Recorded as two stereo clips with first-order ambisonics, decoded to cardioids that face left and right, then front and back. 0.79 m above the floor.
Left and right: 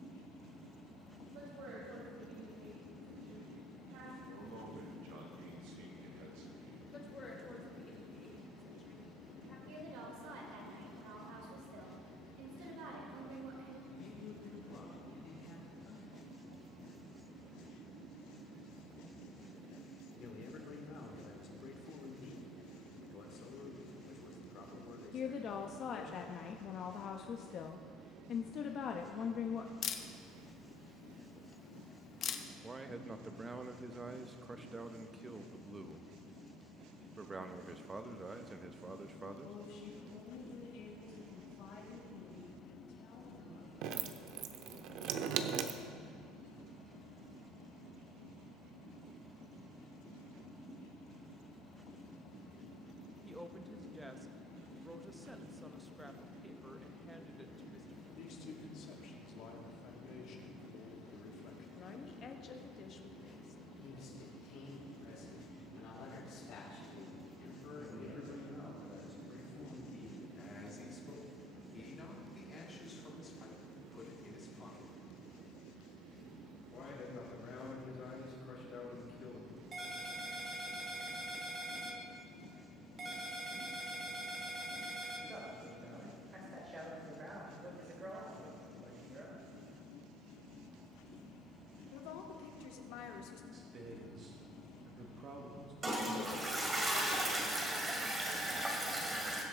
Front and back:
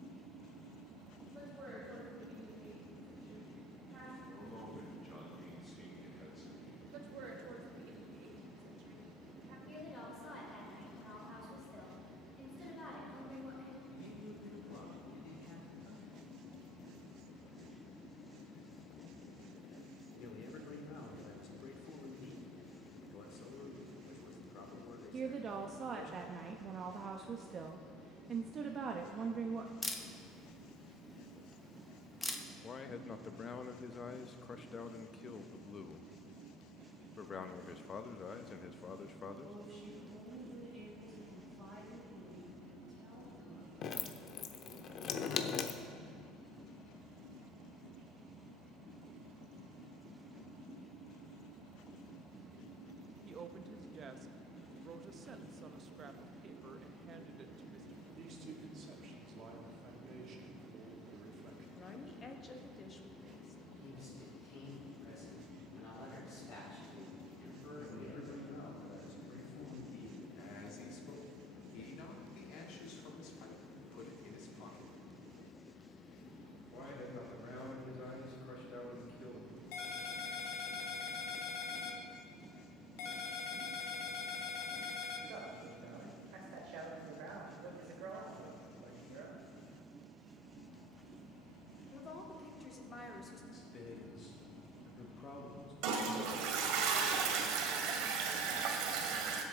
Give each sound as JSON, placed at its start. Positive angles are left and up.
{"t": 1.3, "sound": "a woman speaking", "azimuth_deg": -105, "distance_m": 3.5}
{"t": 4.3, "sound": "a man speaking", "azimuth_deg": -80, "distance_m": 3.0}
{"t": 6.9, "sound": "a woman speaking", "azimuth_deg": 155, "distance_m": 3.0}
{"t": 9.7, "sound": "a woman speaking", "azimuth_deg": -70, "distance_m": 3.0}
{"t": 13.9, "sound": "a man speaking", "azimuth_deg": 40, "distance_m": 4.0}
{"t": 20.2, "sound": "a man speaking", "azimuth_deg": 45, "distance_m": 2.0}
{"t": 25.1, "sound": "a woman speaking", "azimuth_deg": 130, "distance_m": 0.6}
{"t": 29.8, "sound": "a camera shutter", "azimuth_deg": 80, "distance_m": 0.8}
{"t": 32.6, "sound": "a man speaking", "azimuth_deg": -30, "distance_m": 0.5}
{"t": 39.4, "sound": "a woman speaking", "azimuth_deg": 105, "distance_m": 4.5}
{"t": 43.8, "sound": "dripping", "azimuth_deg": -55, "distance_m": 0.7}
{"t": 53.2, "sound": "a woman speaking", "azimuth_deg": -170, "distance_m": 0.6}
{"t": 58.1, "sound": "a man speaking", "azimuth_deg": 130, "distance_m": 1.8}
{"t": 61.8, "sound": "a woman speaking", "azimuth_deg": 55, "distance_m": 1.0}
{"t": 63.8, "sound": "a man speaking", "azimuth_deg": 50, "distance_m": 4.0}
{"t": 67.8, "sound": "a man speaking", "azimuth_deg": 5, "distance_m": 4.5}
{"t": 70.3, "sound": "a man speaking", "azimuth_deg": 20, "distance_m": 1.9}
{"t": 76.7, "sound": "a man speaking", "azimuth_deg": 35, "distance_m": 4.5}
{"t": 79.7, "sound": "a ringtone", "azimuth_deg": -25, "distance_m": 1.9}
{"t": 85.2, "sound": "a man speaking", "azimuth_deg": -160, "distance_m": 3.5}
{"t": 91.9, "sound": "a woman speaking", "azimuth_deg": 70, "distance_m": 1.6}
{"t": 93.5, "sound": "a man speaking", "azimuth_deg": -50, "distance_m": 1.2}
{"t": 95.8, "sound": "a toilet flushing", "azimuth_deg": -165, "distance_m": 1.6}